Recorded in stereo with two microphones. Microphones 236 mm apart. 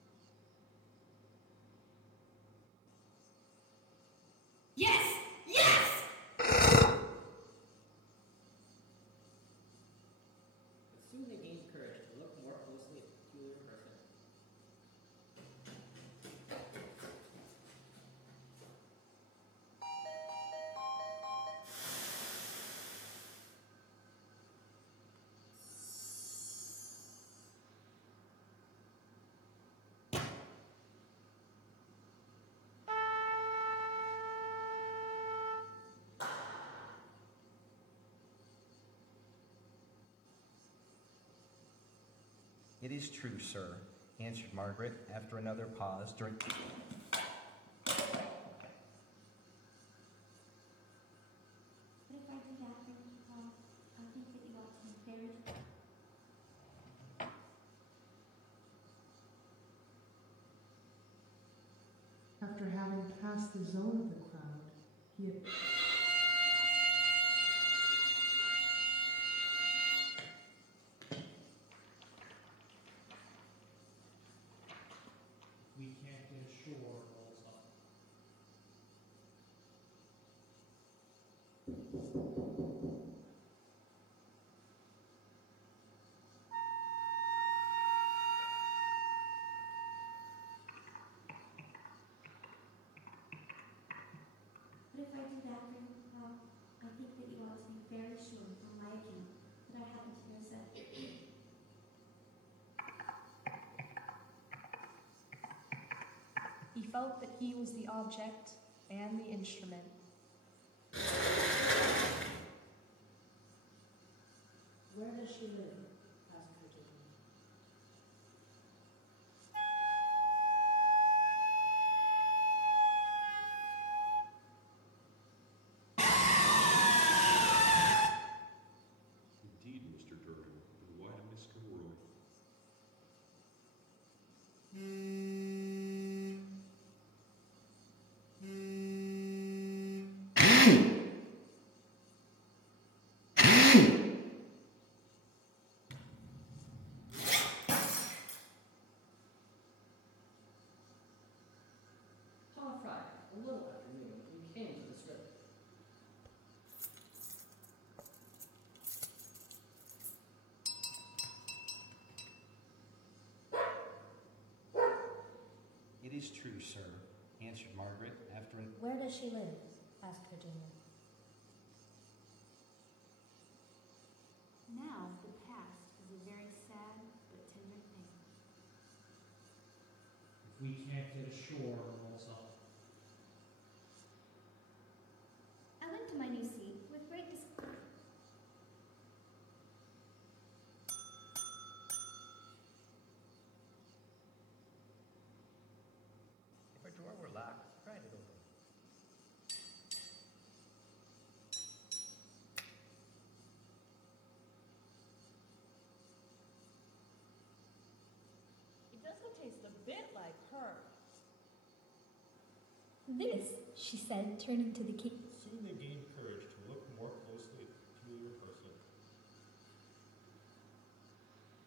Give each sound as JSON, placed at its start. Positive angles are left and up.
{"t": 4.8, "sound": "a shout", "side_deg": 30, "distance_m": 3.0}
{"t": 6.4, "sound": "breathing", "side_deg": 40, "distance_m": 0.5}
{"t": 10.9, "sound": "a man speaking", "side_deg": 35, "distance_m": 3.5}
{"t": 15.4, "sound": "running footsteps", "side_deg": 70, "distance_m": 5.0}
{"t": 19.8, "sound": "a ringtone", "side_deg": 45, "distance_m": 4.5}
{"t": 21.6, "sound": "frying", "side_deg": 70, "distance_m": 4.0}
{"t": 25.5, "sound": "a chime", "side_deg": -45, "distance_m": 4.5}
{"t": 30.1, "sound": "a gunshot", "side_deg": 30, "distance_m": 2.5}
{"t": 32.9, "sound": "a trumpet", "side_deg": -30, "distance_m": 0.9}
{"t": 36.2, "sound": "a clap", "side_deg": 50, "distance_m": 7.0}
{"t": 42.8, "sound": "a man speaking", "side_deg": 10, "distance_m": 1.0}
{"t": 46.4, "sound": "crushing", "side_deg": 65, "distance_m": 2.0}
{"t": 52.1, "sound": "a woman speaking", "side_deg": -35, "distance_m": 2.0}
{"t": 55.5, "sound": "a drawer", "side_deg": 35, "distance_m": 0.7}
{"t": 62.4, "sound": "a woman speaking", "side_deg": -30, "distance_m": 2.0}
{"t": 65.4, "sound": "a violin", "side_deg": 60, "distance_m": 6.5}
{"t": 70.2, "sound": "footsteps", "side_deg": 25, "distance_m": 2.5}
{"t": 71.7, "sound": "a rattle", "side_deg": 30, "distance_m": 2.5}
{"t": 75.6, "sound": "a man speaking", "side_deg": 50, "distance_m": 3.0}
{"t": 81.7, "sound": "knocking", "side_deg": 10, "distance_m": 2.5}
{"t": 86.5, "sound": "a flute", "side_deg": -85, "distance_m": 0.5}
{"t": 90.7, "sound": "typing on a keyboard", "side_deg": 40, "distance_m": 1.5}
{"t": 94.9, "sound": "a woman speaking", "side_deg": 50, "distance_m": 2.5}
{"t": 100.7, "sound": "a cough", "side_deg": 20, "distance_m": 8.0}
{"t": 102.8, "sound": "typing on a keyboard", "side_deg": 40, "distance_m": 0.9}
{"t": 106.8, "sound": "a woman speaking", "side_deg": 5, "distance_m": 1.7}
{"t": 110.9, "sound": "a sliding door", "side_deg": 65, "distance_m": 1.6}
{"t": 114.9, "sound": "a woman speaking", "side_deg": 55, "distance_m": 6.5}
{"t": 119.5, "sound": "a flute", "side_deg": -35, "distance_m": 0.7}
{"t": 126.0, "sound": "a scream", "side_deg": 30, "distance_m": 2.0}
{"t": 129.4, "sound": "a man speaking", "side_deg": -40, "distance_m": 2.5}
{"t": 134.7, "sound": "a phone buzzing", "side_deg": 30, "distance_m": 1.9}
{"t": 140.4, "sound": "a drill", "side_deg": 60, "distance_m": 1.0}
{"t": 145.9, "sound": "a zipper", "side_deg": 60, "distance_m": 2.5}
{"t": 147.6, "sound": "breaking glass", "side_deg": 30, "distance_m": 4.0}
{"t": 152.5, "sound": "a man speaking", "side_deg": 40, "distance_m": 7.0}
{"t": 156.2, "sound": "keys jangling", "side_deg": -15, "distance_m": 0.8}
{"t": 160.7, "sound": "a bell", "side_deg": 35, "distance_m": 1.0}
{"t": 163.5, "sound": "a dog barking", "side_deg": 35, "distance_m": 2.5}
{"t": 166.0, "sound": "a man speaking", "side_deg": -35, "distance_m": 1.4}
{"t": 168.8, "sound": "a woman speaking", "side_deg": 20, "distance_m": 1.2}
{"t": 174.7, "sound": "a woman speaking", "side_deg": 10, "distance_m": 2.5}
{"t": 180.4, "sound": "a man speaking", "side_deg": 65, "distance_m": 2.5}
{"t": 185.8, "sound": "a woman speaking", "side_deg": 30, "distance_m": 2.5}
{"t": 187.6, "sound": "a dropped coin", "side_deg": 15, "distance_m": 2.5}
{"t": 190.9, "sound": "a buzzer", "side_deg": -15, "distance_m": 0.5}
{"t": 196.8, "sound": "a man speaking", "side_deg": -5, "distance_m": 1.6}
{"t": 199.5, "sound": "tapping", "side_deg": 60, "distance_m": 3.0}
{"t": 202.6, "sound": "a finger snap", "side_deg": 10, "distance_m": 0.7}
{"t": 208.9, "sound": "a woman speaking", "side_deg": 30, "distance_m": 1.0}
{"t": 213.1, "sound": "a woman speaking", "side_deg": -25, "distance_m": 1.2}
{"t": 215.2, "sound": "a man speaking", "side_deg": -25, "distance_m": 1.7}